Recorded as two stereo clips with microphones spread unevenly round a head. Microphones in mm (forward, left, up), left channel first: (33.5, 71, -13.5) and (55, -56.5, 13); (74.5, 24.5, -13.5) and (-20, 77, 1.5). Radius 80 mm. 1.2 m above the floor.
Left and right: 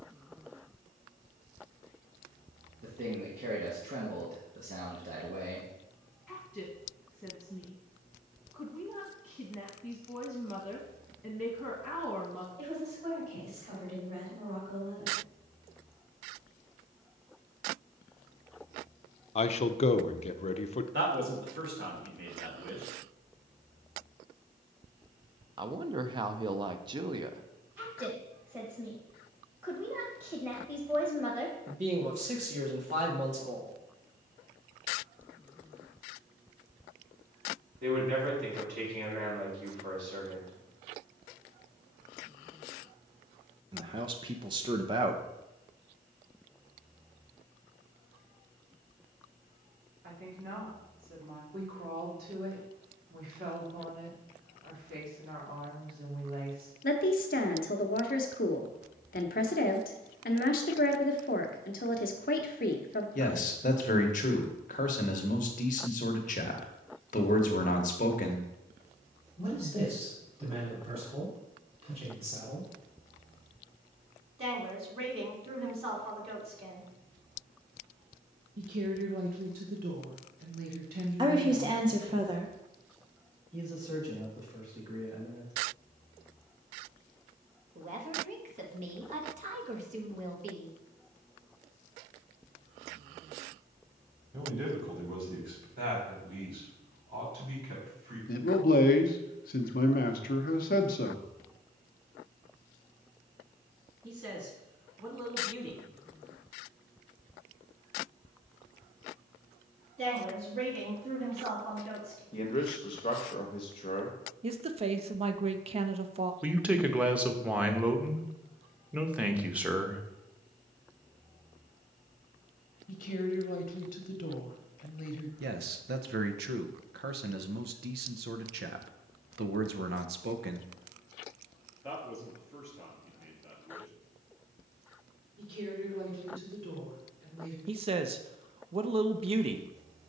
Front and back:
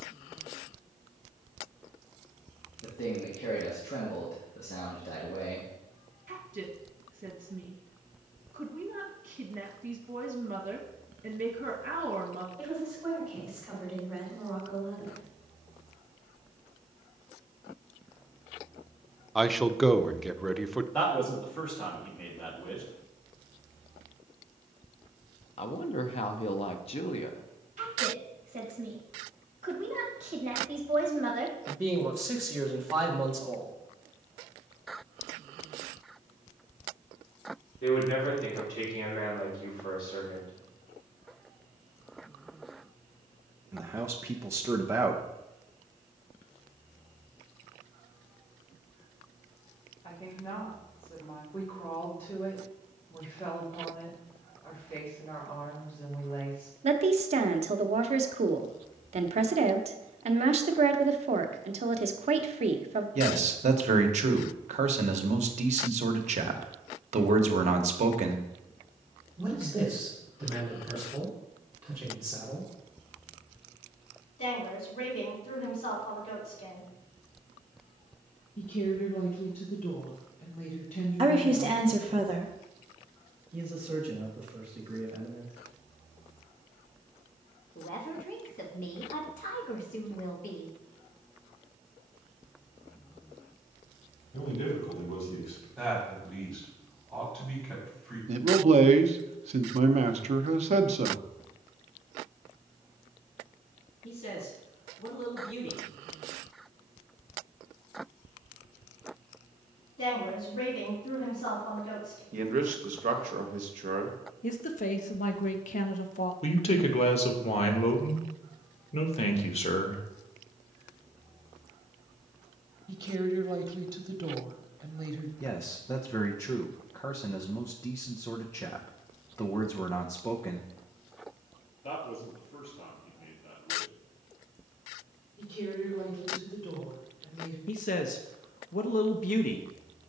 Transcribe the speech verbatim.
The thing that carried us trembled. The sound died away. Captain, said Smee, could we not kidnap these boys' mother and make her our mother? It was a square case covered in red Morocco leather. I shall go and get ready for... That wasn't the first time he made that wish. I wonder how he'll like Julia. Captain, said Smee, could we not kidnap these boys' mother? Being about six years and five months old. They would never think of taking a man like you for a servant. In the house, people stirred about. I think not, said Mark. We crawled to it, we fell upon it, our face in our arms, and we lay. Let these stand till the water is cool, then press it out, and mash the bread with a fork until it is quite free from... Yes, that's very true. Carson is a most decent sort of chap. The words were not spoken. What is this? Demanded Percival, touching the saddle. Danglars, raving, threw himself on the goatskin. He carried her lightly to the door and laid her tenderly... I refuse to answer further. He is a surgeon of the first degree of eminence. Whoever drinks of me, a tiger soon will be. The only difficulty was the expense. That, at least, ought to be kept free. It will blaze, since my master has said so. He says, what a little beauty. Danglars, raving, threw himself on the goatskin. He enriched the structure of his chair. Is the face of my great Canada fox. Will you take a glass of wine, Loughton? No, thank you, sir. He carried her lightly to the door and laid her... Yes, that's very true. Carson is a most decent sort of chap. The words were not spoken. That wasn't the first time he made that wish. He carried her lightly to the door and laid her... He says, what a little beauty.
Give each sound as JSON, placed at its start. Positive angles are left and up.
{"t": 2.8, "sound": "a man speaking", "azimuth_deg": -55, "distance_m": 1.4}
{"t": 6.3, "sound": "a woman speaking", "azimuth_deg": -165, "distance_m": 1.5}
{"t": 12.6, "sound": "a woman speaking", "azimuth_deg": -130, "distance_m": 3.5}
{"t": 19.4, "sound": "a man speaking", "azimuth_deg": 60, "distance_m": 0.5}
{"t": 20.9, "sound": "a man speaking", "azimuth_deg": -115, "distance_m": 1.7}
{"t": 25.6, "sound": "a woman speaking", "azimuth_deg": -20, "distance_m": 0.6}
{"t": 27.8, "sound": "a woman speaking", "azimuth_deg": -165, "distance_m": 1.4}
{"t": 31.7, "sound": "a man speaking", "azimuth_deg": -130, "distance_m": 1.2}
{"t": 37.8, "sound": "a man speaking", "azimuth_deg": -60, "distance_m": 3.5}
{"t": 43.7, "sound": "a man speaking", "azimuth_deg": -135, "distance_m": 0.6}
{"t": 50.0, "sound": "a woman speaking", "azimuth_deg": -85, "distance_m": 2.5}
{"t": 51.5, "sound": "a woman speaking", "azimuth_deg": -85, "distance_m": 2.5}
{"t": 56.8, "sound": "a woman speaking", "azimuth_deg": 125, "distance_m": 0.8}
{"t": 63.1, "sound": "a man speaking", "azimuth_deg": 135, "distance_m": 0.9}
{"t": 69.4, "sound": "a man speaking", "azimuth_deg": -140, "distance_m": 2.5}
{"t": 74.4, "sound": "a woman speaking", "azimuth_deg": -35, "distance_m": 2.5}
{"t": 78.6, "sound": "a woman speaking", "azimuth_deg": -80, "distance_m": 0.9}
{"t": 81.2, "sound": "a woman speaking", "azimuth_deg": -150, "distance_m": 0.8}
{"t": 83.5, "sound": "a man speaking", "azimuth_deg": -150, "distance_m": 1.9}
{"t": 87.8, "sound": "a woman speaking", "azimuth_deg": -50, "distance_m": 1.3}
{"t": 94.3, "sound": "a man speaking", "azimuth_deg": -30, "distance_m": 3.5}
{"t": 95.8, "sound": "a man speaking", "azimuth_deg": -115, "distance_m": 3.5}
{"t": 98.3, "sound": "a man speaking", "azimuth_deg": 130, "distance_m": 0.7}
{"t": 104.0, "sound": "a man speaking", "azimuth_deg": -20, "distance_m": 3.0}
{"t": 110.0, "sound": "a woman speaking", "azimuth_deg": -45, "distance_m": 2.5}
{"t": 112.3, "sound": "a man speaking", "azimuth_deg": 160, "distance_m": 0.9}
{"t": 114.4, "sound": "a woman speaking", "azimuth_deg": -35, "distance_m": 0.6}
{"t": 116.4, "sound": "a man speaking", "azimuth_deg": 0, "distance_m": 0.9}
{"t": 122.9, "sound": "a woman speaking", "azimuth_deg": 100, "distance_m": 1.0}
{"t": 125.4, "sound": "a man speaking", "azimuth_deg": -100, "distance_m": 0.6}
{"t": 131.8, "sound": "a man speaking", "azimuth_deg": -15, "distance_m": 3.0}
{"t": 135.4, "sound": "a woman speaking", "azimuth_deg": -95, "distance_m": 3.5}
{"t": 137.7, "sound": "a man speaking", "azimuth_deg": -35, "distance_m": 0.5}